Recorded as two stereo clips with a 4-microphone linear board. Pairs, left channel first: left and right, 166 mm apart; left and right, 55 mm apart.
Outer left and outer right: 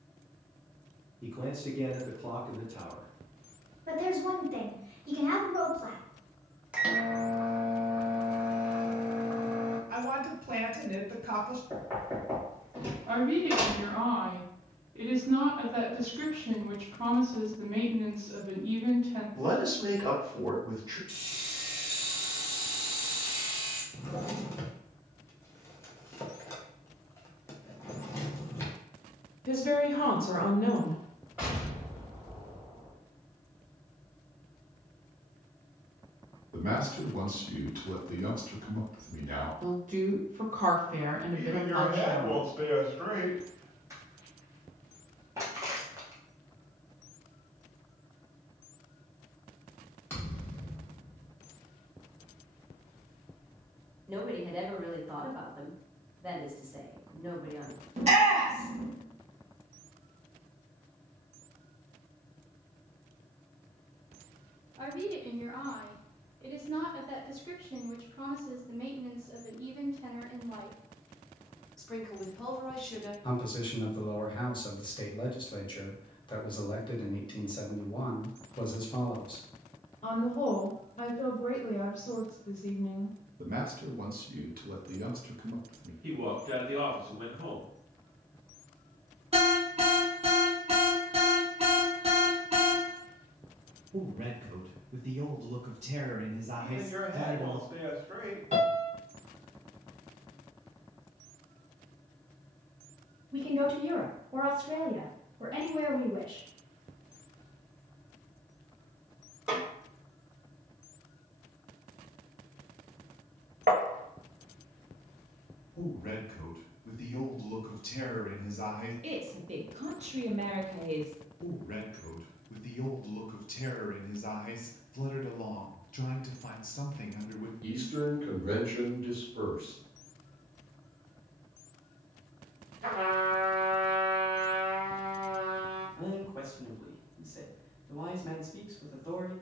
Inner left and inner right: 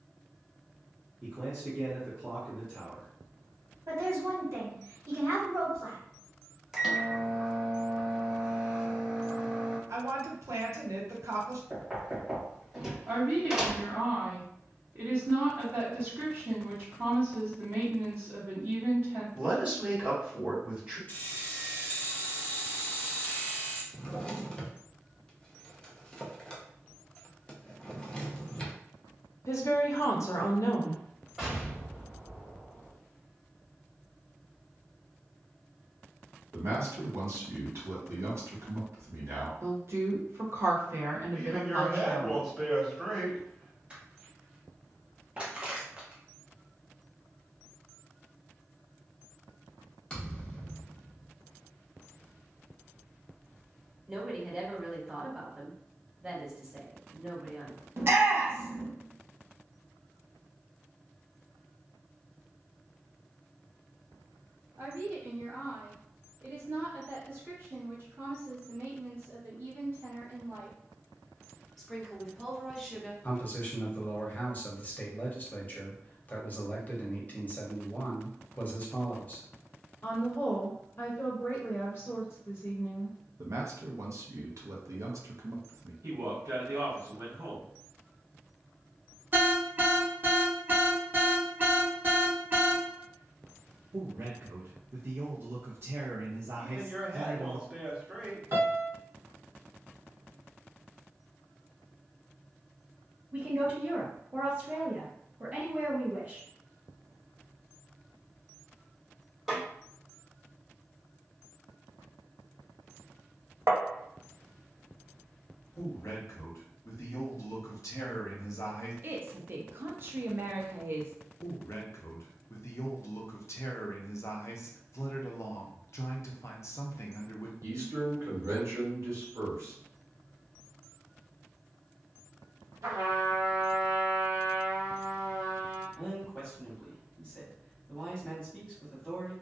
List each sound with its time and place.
1.2 s a man speaking: 10° right (ahead or behind), 0.7 m
3.9 s a woman speaking: 80° right, 1.3 m
6.7 s a microwave: 5° right (ahead or behind), 0.5 m
9.9 s a woman speaking: 70° right (ahead or behind), 0.7 m
11.7 s knocking: 15° right (ahead or behind), 1.3 m
13.1 s a woman speaking: 45° right (ahead or behind), 0.9 m
19.4 s a man speaking: 25° right (ahead or behind), 1.1 m
21.1 s keys jangling: 35° left (ahead or behind), 0.7 m
23.9 s a drawer: 15° left (ahead or behind), 0.5 m
29.5 s a woman speaking: 70° left (ahead or behind), 0.6 m
31.4 s an explosion: 10° right (ahead or behind), 1.3 m
36.5 s a man speaking: 60° right (ahead or behind), 1.4 m
39.6 s a woman speaking: 55° right (ahead or behind), 0.8 m
41.3 s a man speaking: 15° right (ahead or behind), 1.3 m
43.9 s crushing: 20° right (ahead or behind), 0.7 m
50.1 s a thud: 15° left (ahead or behind), 0.9 m
54.1 s a woman speaking: 10° right (ahead or behind), 1.1 m
58.0 s a shout: 45° right (ahead or behind), 1.1 m
64.8 s a woman speaking: 45° right (ahead or behind), 1.2 m
71.8 s a woman speaking: 5° left (ahead or behind), 0.8 m
73.2 s a man speaking: 30° left (ahead or behind), 0.7 m
80.0 s a woman speaking: 50° left (ahead or behind), 0.7 m
83.4 s a man speaking: 75° right (ahead or behind), 0.6 m
86.0 s a man speaking: 75° right (ahead or behind), 1.4 m
89.3 s an alarm: 40° right (ahead or behind), 0.8 m
93.9 s a man speaking: 50° right (ahead or behind), 0.5 m
96.6 s a man speaking: 20° right (ahead or behind), 0.9 m
98.5 s a piano: 50° right (ahead or behind), 1.1 m
103.3 s a woman speaking: 30° right (ahead or behind), 0.5 m
109.5 s a snare drum: 5° right (ahead or behind), 1.3 m
113.7 s tapping: 80° right, 0.7 m
115.8 s a man speaking: 80° left, 0.8 m
119.0 s a woman speaking: 45° right (ahead or behind), 0.6 m
121.4 s a man speaking: 65° left (ahead or behind), 0.6 m
127.6 s a man speaking: 75° right (ahead or behind), 1.3 m
132.8 s a trumpet: 75° right (ahead or behind), 0.9 m
136.0 s a man speaking: 10° left (ahead or behind), 1.0 m